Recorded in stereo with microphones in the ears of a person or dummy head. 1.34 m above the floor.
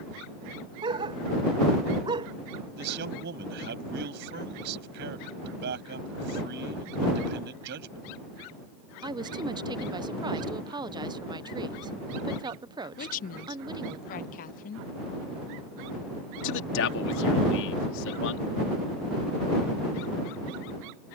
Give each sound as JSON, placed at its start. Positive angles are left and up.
{"t": 0.8, "sound": "a dog barking", "side_deg": -30}
{"t": 2.8, "sound": "a man speaking", "side_deg": -65}
{"t": 9.0, "sound": "a woman speaking", "side_deg": -15}
{"t": 13.0, "sound": "a woman speaking", "side_deg": 45}
{"t": 16.4, "sound": "a man speaking", "side_deg": 70}